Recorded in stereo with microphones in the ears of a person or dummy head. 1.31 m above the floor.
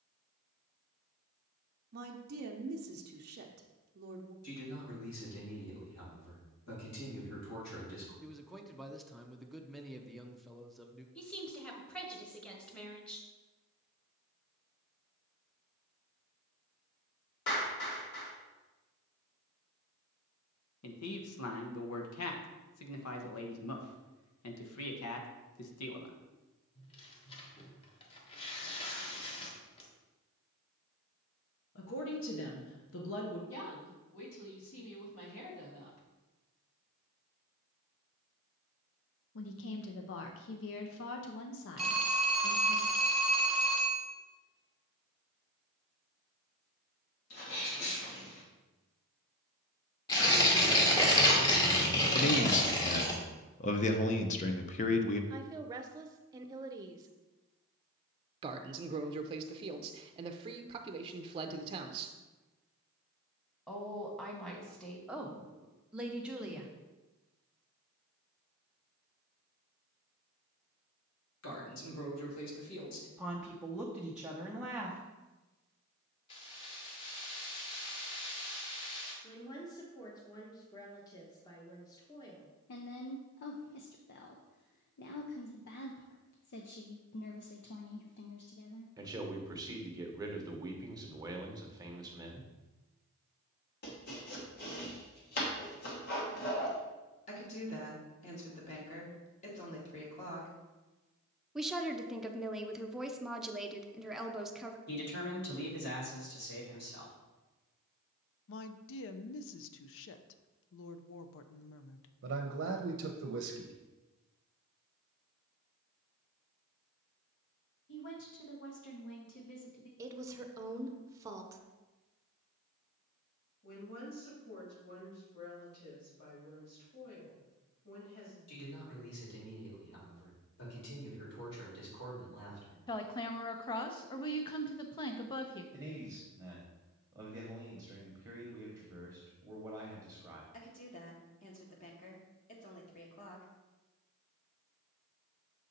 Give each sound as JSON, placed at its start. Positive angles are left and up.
{"t": 1.9, "sound": "a woman speaking", "side_deg": -50, "distance_m": 0.7}
{"t": 4.4, "sound": "a man speaking", "side_deg": 80, "distance_m": 3.0}
{"t": 8.2, "sound": "a man speaking", "side_deg": 0, "distance_m": 0.6}
{"t": 11.2, "sound": "a woman speaking", "side_deg": 5, "distance_m": 1.3}
{"t": 17.5, "sound": "a clap", "side_deg": 55, "distance_m": 2.0}
{"t": 20.8, "sound": "a man speaking", "side_deg": 85, "distance_m": 1.0}
{"t": 26.8, "sound": "tearing paper", "side_deg": 30, "distance_m": 1.2}
{"t": 31.8, "sound": "a woman speaking", "side_deg": 70, "distance_m": 1.1}
{"t": 33.5, "sound": "a woman speaking", "side_deg": 70, "distance_m": 1.9}
{"t": 39.4, "sound": "a woman speaking", "side_deg": 70, "distance_m": 0.6}
{"t": 41.8, "sound": "a phone ringing", "side_deg": -5, "distance_m": 1.2}
{"t": 47.3, "sound": "a sneeze", "side_deg": 80, "distance_m": 3.0}
{"t": 50.1, "sound": "tearing paper", "side_deg": 20, "distance_m": 1.3}
{"t": 52.1, "sound": "a man speaking", "side_deg": 35, "distance_m": 0.6}
{"t": 55.3, "sound": "a woman speaking", "side_deg": -25, "distance_m": 0.6}
{"t": 58.4, "sound": "a man speaking", "side_deg": -30, "distance_m": 0.5}
{"t": 63.7, "sound": "a woman speaking", "side_deg": 5, "distance_m": 1.2}
{"t": 65.1, "sound": "a woman speaking", "side_deg": -10, "distance_m": 0.8}
{"t": 71.4, "sound": "a man speaking", "side_deg": 85, "distance_m": 2.0}
{"t": 73.2, "sound": "a woman speaking", "side_deg": -10, "distance_m": 0.6}
{"t": 76.3, "sound": "keys jangling", "side_deg": 30, "distance_m": 2.0}
{"t": 79.2, "sound": "a woman speaking", "side_deg": 20, "distance_m": 1.0}
{"t": 82.7, "sound": "a woman speaking", "side_deg": 55, "distance_m": 0.5}
{"t": 89.0, "sound": "a man speaking", "side_deg": -20, "distance_m": 0.8}
{"t": 93.8, "sound": "chopping", "side_deg": 50, "distance_m": 1.2}
{"t": 97.3, "sound": "a woman speaking", "side_deg": 40, "distance_m": 2.0}
{"t": 101.5, "sound": "a woman speaking", "side_deg": 0, "distance_m": 0.6}
{"t": 104.9, "sound": "a man speaking", "side_deg": 50, "distance_m": 1.6}
{"t": 108.5, "sound": "a woman speaking", "side_deg": 75, "distance_m": 0.6}
{"t": 112.2, "sound": "a man speaking", "side_deg": -75, "distance_m": 0.7}
{"t": 117.9, "sound": "a woman speaking", "side_deg": 55, "distance_m": 1.1}
{"t": 120.0, "sound": "a woman speaking", "side_deg": -15, "distance_m": 0.7}
{"t": 123.6, "sound": "a woman speaking", "side_deg": 50, "distance_m": 3.0}
{"t": 128.5, "sound": "a man speaking", "side_deg": 65, "distance_m": 3.0}
{"t": 132.9, "sound": "a woman speaking", "side_deg": 20, "distance_m": 0.6}
{"t": 135.7, "sound": "a man speaking", "side_deg": -15, "distance_m": 1.0}
{"t": 140.5, "sound": "a woman speaking", "side_deg": 35, "distance_m": 1.2}